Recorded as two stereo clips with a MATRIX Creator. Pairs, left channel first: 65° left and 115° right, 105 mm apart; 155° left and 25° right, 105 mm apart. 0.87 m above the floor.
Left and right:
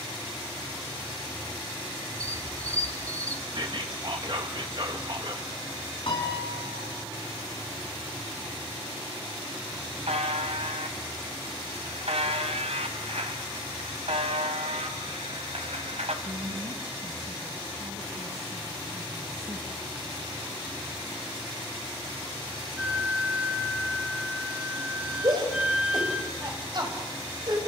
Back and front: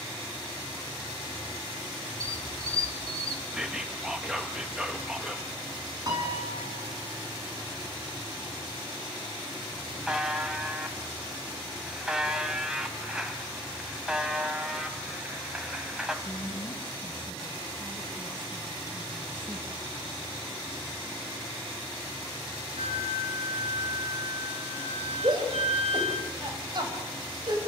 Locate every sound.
2.2 s a squeak: 170° right, 2.5 m
3.5 s whispering: 105° right, 1.4 m
6.1 s a piano: 30° left, 6 m
10.1 s a buzzer: 105° right, 2 m
16.2 s a man speaking: 120° right, 8.5 m
22.8 s a flute: 35° right, 3.5 m
25.2 s a shout: 65° right, 6 m